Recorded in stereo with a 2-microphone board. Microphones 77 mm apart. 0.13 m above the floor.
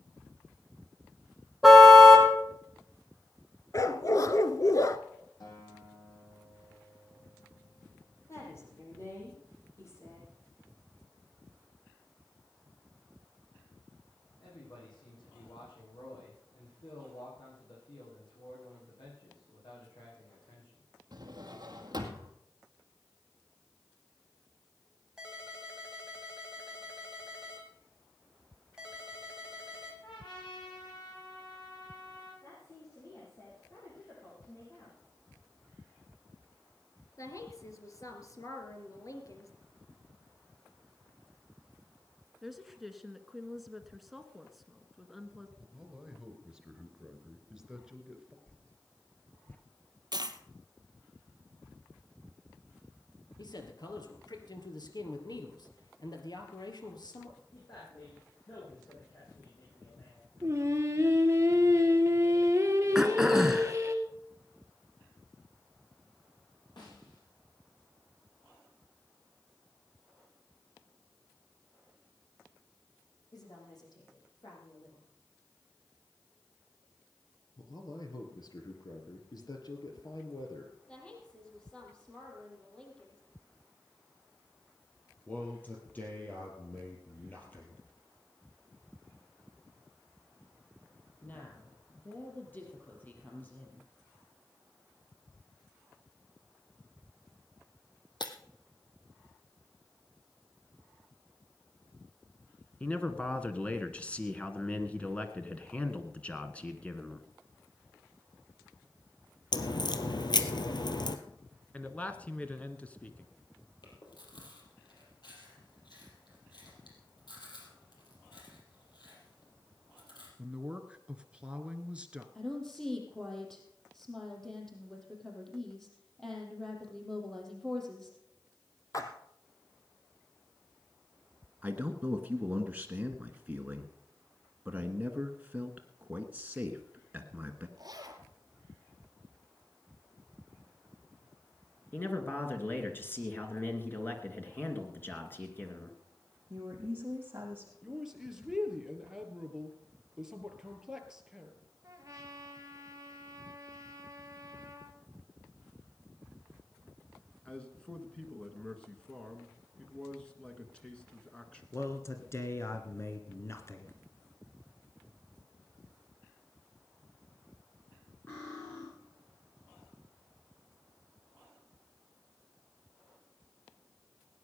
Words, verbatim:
That isn't very late, he said. Everybody seemed to be watching Roy, and Phil walked onto the field and toward one of the benches without attracting attention. That seems to me, I said, rather difficult to make out. The Hankses was some smarter than the Lincolns. There's a tradition that Queen Elizabeth herself once smoked with unpleasant... All I hope, Mister Hoopdriver, is that you'll get fought. He said the colors were pricked into the skin with needles, and that the operation was somewhat... In fact, nobody's going to catch me making a man. Isabel hesitated, frowning a little. Well, all I hope, Mister Hoopdriver, is that you'll get fine weather. The Hankses was some smarter than the Lincolns. Woe the day I've made nothing. Now, there the difficulty comes in. He never bothered later to see how the men he'd elected had handled the jobs he had given them. And at last he made an end to speaking. When the work of plowing was done. I don't see quite, smiled Danton with recovered ease and rapidly mobilizing forces. I don't know if you will understand my feeling, but I never felt quite safe at my best. He never bothered later to see how the men he'd elected had handled the jobs he had given them. You were easily satisfied. Yours is really an admirable, though somewhat complex character. As for the people at Mercy Farm, it was like a taste of action. Well, today I've made nothing.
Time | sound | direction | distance
1.6 | a car horn | 5° right (ahead or behind) | 2 m
3.7 | a dog barking | 45° left (ahead or behind) | 0.7 m
5.4 | a guitar | 55° left (ahead or behind) | 4.5 m
8.3 | a woman speaking | 35° left (ahead or behind) | 6 m
14.4 | a man speaking | 80° left | 8 m
21.1 | a drawer | 55° right (ahead or behind) | 2 m
25.2 | a ringtone | 10° right (ahead or behind) | 2.5 m
30.0 | a trumpet | 70° left (ahead or behind) | 8.5 m
32.4 | a woman speaking | 40° left (ahead or behind) | 6.5 m
37.2 | a woman speaking | 45° left (ahead or behind) | 2.5 m
42.4 | a woman speaking | centre (ahead or behind) | 1.3 m
45.6 | a man speaking | 5° right (ahead or behind) | 2.0 m
48.5 | a whoosh | 20° left (ahead or behind) | 0.6 m
50.1 | a dropped coin | 65° right (ahead or behind) | 1.0 m
53.4 | a man speaking | 60° left (ahead or behind) | 2.5 m
57.5 | a man speaking | 65° left (ahead or behind) | 6.5 m
60.4 | singing | 35° right (ahead or behind) | 1.5 m
63.0 | throat clearing | 5° right (ahead or behind) | 1.4 m
66.8 | a snare drum | 65° left (ahead or behind) | 6.5 m
73.3 | a woman speaking | 55° left (ahead or behind) | 6.5 m
77.6 | a man speaking | 60° left (ahead or behind) | 3 m
80.9 | a woman speaking | 10° left (ahead or behind) | 4 m
85.3 | a man speaking | 20° left (ahead or behind) | 3 m
91.2 | a woman speaking | 20° left (ahead or behind) | 4 m
98.2 | breaking glass | 70° left (ahead or behind) | 1.4 m
102.8 | a man speaking | 15° left (ahead or behind) | 1.3 m
109.5 | a crack | 65° left (ahead or behind) | 1.2 m
111.7 | a man speaking | 15° left (ahead or behind) | 1.2 m
113.8 | chewing | 70° left (ahead or behind) | 4.5 m
120.4 | a woman speaking | 15° right (ahead or behind) | 1.4 m
122.3 | a woman speaking | 5° left (ahead or behind) | 4 m
128.9 | a splash | 45° left (ahead or behind) | 1.6 m
131.6 | a man speaking | 20° right (ahead or behind) | 1.2 m
137.8 | a zipper | 55° right (ahead or behind) | 2 m
141.9 | a man speaking | 30° left (ahead or behind) | 2 m
146.5 | a woman speaking | 25° right (ahead or behind) | 4.5 m
147.8 | a man speaking | 10° right (ahead or behind) | 2.5 m
151.8 | a trumpet | 45° right (ahead or behind) | 2.0 m
157.4 | a man speaking | 15° left (ahead or behind) | 1.6 m
161.7 | a man speaking | 35° left (ahead or behind) | 1.4 m
168.3 | cutlery clinking | 25° left (ahead or behind) | 7.5 m